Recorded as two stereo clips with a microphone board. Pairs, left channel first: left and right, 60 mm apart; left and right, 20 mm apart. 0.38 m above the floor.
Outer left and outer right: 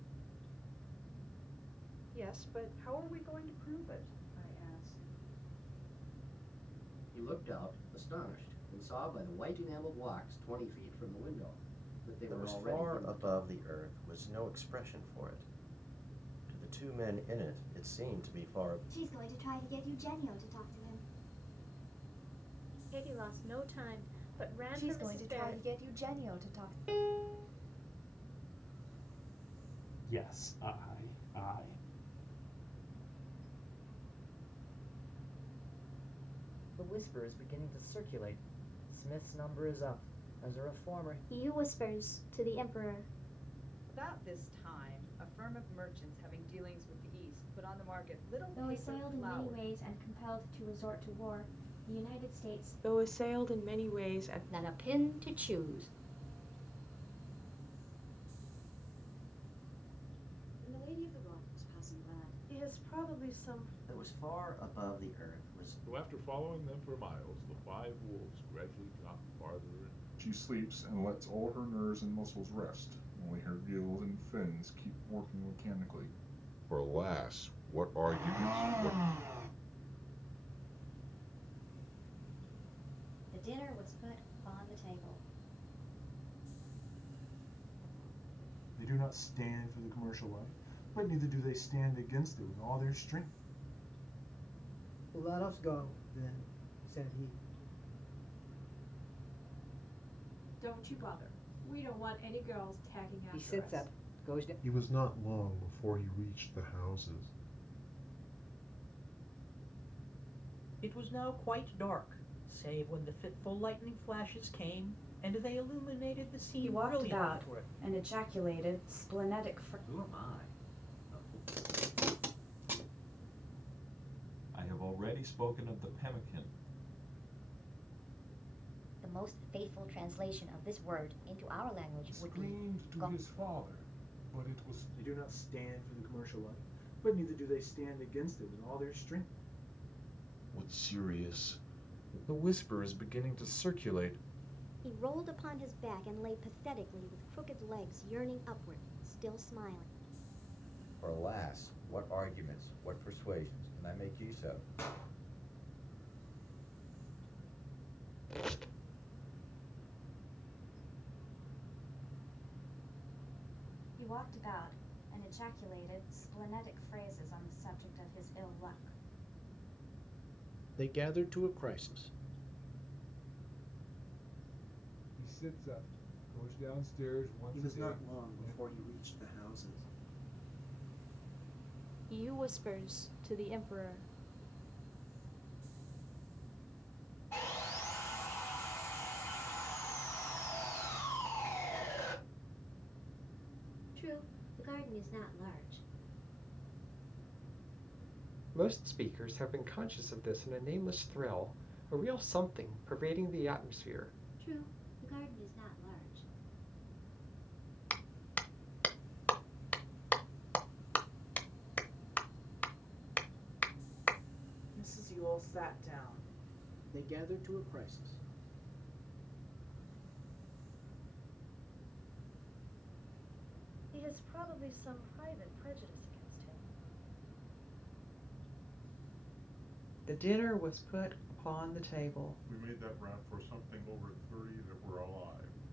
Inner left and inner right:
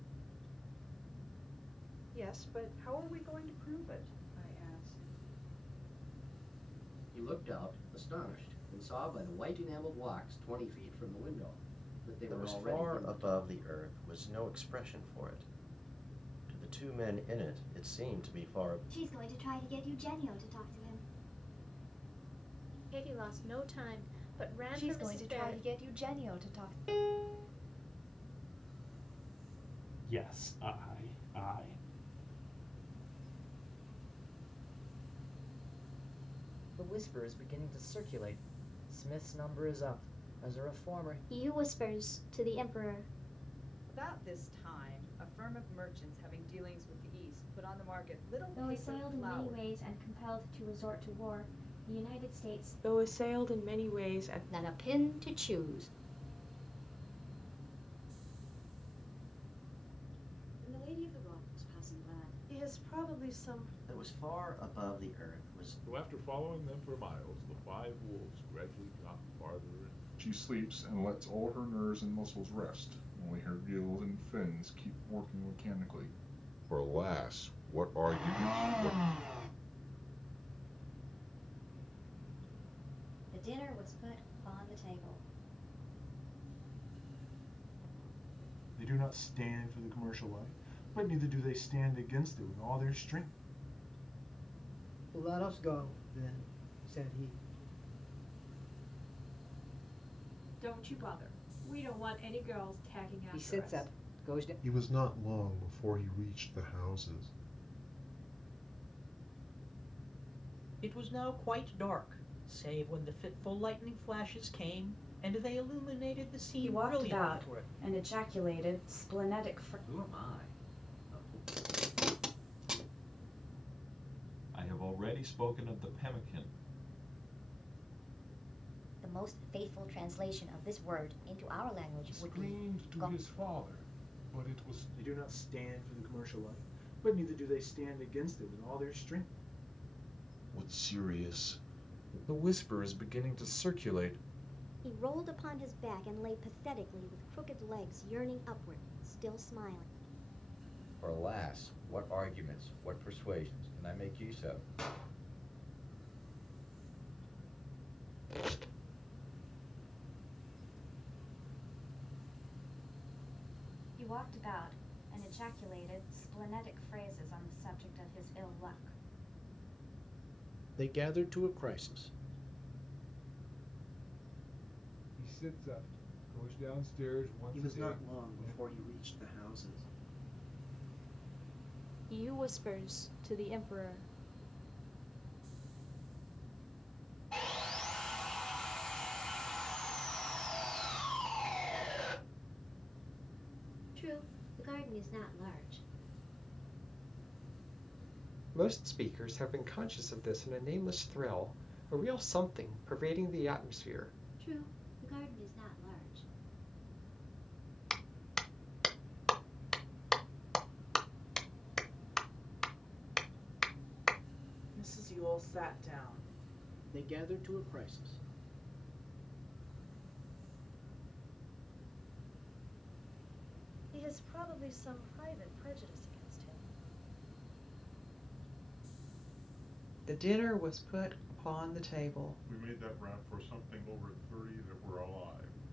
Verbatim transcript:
Yes, but how are we going to prove it? I asked. He looked out, astonished, and saw by the white enameled walks twenty feet from the window that they were already far above the earth was no expression for it. To the two men in it, it seemed to be far. She's going to try to get Eugenio to talk to him. Katie lost no time, but ran She's going to try to get Eugenio to talk to him. Yes, I, I. The whisper is beginning to circulate. Smith's number is up. As a reformer, he whispers to the Emperor. About this time, a firm of merchants having dealings with the East put on the market little Though assailed in many ways and compelled to resort to war, the United States, though assailed in many ways and not a pin to choose. And the Lady of the Rock was passing by. It is probably some that was far above the earth was. So after following them for miles, the five wolves gradually drop farther and she sleeps and lets all her nerves and muscles rest. Only her gills and fins keep working mechanically. For alas, what arguments? What... The dinner was put on the table. They do not stand for the commercial life, but neither do they stand against it with all their strength. Let us go, then, said he. Don't you bother. We don't want any girls tagging after us. He sits up, goes down. He was not long before he reached the houses. It was now quite dark, save when the fitful lightning flashes came, and they illuminated the scene. He walked about and ejaculated, splenetic fr- Who am I? I have already spoken of the pemmican. The most faithful translation of this word into our language would be... Screamed to his father, but it was... They do not stand for the commercial life, but neither do they stand against it with all their strength. What's serious? The whisper is beginning to circulate. He rolled upon his back and lay pathetically with crooked legs yearning upward, still smiling. For alas, what arguments, what persuasions can I make use of? He walked about and ejaculated splenetic phrases on the subject of his ill luck. They gathered to a crisis. He sits up, goes downstairs once again. He was not long before he reached the houses. He whispers to the Emperor. True, the garden is not large. Most speakers have been conscious of this in a nameless thrill, a real something pervading the atmosphere. True, the garden is not large. Missus Yule sat down. They gathered to a crisis. He has probably some private prejudice against him. The dinner was put upon the table. We made that rap for something over thirty that were alive.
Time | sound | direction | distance
2.1 | a woman speaking | 25° right (ahead or behind) | 1.6 m
7.1 | a man speaking | 40° left (ahead or behind) | 4 m
12.3 | a man speaking | 50° right (ahead or behind) | 1.8 m
18.9 | a woman speaking | 55° left (ahead or behind) | 4.5 m
22.9 | a woman speaking | 35° right (ahead or behind) | 1.5 m
24.8 | a woman speaking | 60° right (ahead or behind) | 1.6 m
26.9 | a piano | 20° right (ahead or behind) | 1.6 m
30.1 | a man speaking | 65° left (ahead or behind) | 3 m
36.8 | a man speaking | 30° left (ahead or behind) | 1.1 m
41.3 | a woman speaking | 35° left (ahead or behind) | 1.4 m
43.9 | a woman speaking | 20° right (ahead or behind) | 1.5 m
48.6 | a woman speaking | 30° left (ahead or behind) | 3.5 m
52.8 | a woman speaking | 5° left (ahead or behind) | 1.1 m
54.5 | a woman speaking | 25° right (ahead or behind) | 1.2 m
60.6 | a woman speaking | 55° left (ahead or behind) | 4 m
62.5 | a woman speaking | 25° left (ahead or behind) | 1.6 m
63.9 | a man speaking | 40° left (ahead or behind) | 3 m
65.9 | a man speaking | 10° right (ahead or behind) | 0.8 m
70.2 | a man speaking | 55° right (ahead or behind) | 2 m
76.7 | a man speaking | 10° right (ahead or behind) | 1.3 m
78.0 | a blender | 50° right (ahead or behind) | 2.5 m
83.3 | a woman speaking | 15° left (ahead or behind) | 2 m
88.8 | a man speaking | 65° left (ahead or behind) | 2.5 m
95.1 | a man speaking | 45° left (ahead or behind) | 1.2 m
100.6 | a woman speaking | 65° left (ahead or behind) | 3.5 m
103.3 | a man speaking | 20° left (ahead or behind) | 1.0 m
104.6 | a man speaking | 35° left (ahead or behind) | 1.0 m
110.8 | a man speaking | 30° left (ahead or behind) | 1.9 m
116.6 | a woman speaking | 15° right (ahead or behind) | 1.9 m
119.9 | a man speaking | 25° left (ahead or behind) | 4 m
121.5 | tape being pulled | 35° right (ahead or behind) | 1.6 m
124.5 | a man speaking | 45° right (ahead or behind) | 3 m
129.0 | a woman speaking | 20° right (ahead or behind) | 1.5 m
132.1 | a man speaking | 55° right (ahead or behind) | 2 m
135.0 | a man speaking | 35° left (ahead or behind) | 4 m
140.5 | a man speaking | 20° left (ahead or behind) | 2 m
142.3 | a man speaking | 20° left (ahead or behind) | 1.5 m
144.8 | a woman speaking | 15° right (ahead or behind) | 0.8 m
151.0 | a man speaking | 55° left (ahead or behind) | 1.9 m
154.8 | an explosion | 40° left (ahead or behind) | 3 m
158.3 | a squeak | 5° left (ahead or behind) | 0.9 m
164.0 | a woman speaking | 60° left (ahead or behind) | 3 m
170.8 | a man speaking | 15° left (ahead or behind) | 0.9 m
175.2 | a man speaking | 65° left (ahead or behind) | 4 m
177.5 | a man speaking | 45° left (ahead or behind) | 4.5 m
182.1 | a woman speaking | 15° right (ahead or behind) | 0.8 m
187.3 | sawing | 40° left (ahead or behind) | 4 m
193.9 | a woman speaking | 30° left (ahead or behind) | 4.5 m
198.6 | a man speaking | 25° right (ahead or behind) | 1.2 m
204.4 | a woman speaking | 40° left (ahead or behind) | 5 m
207.9 | a clap | 25° left (ahead or behind) | 1.0 m
214.8 | a woman speaking | 35° left (ahead or behind) | 5 m
216.9 | a man speaking | 60° right (ahead or behind) | 3 m
223.9 | a woman speaking | 25° right (ahead or behind) | 1.5 m
230.1 | a woman speaking | 30° left (ahead or behind) | 1.1 m
232.5 | a man speaking | 55° right (ahead or behind) | 3 m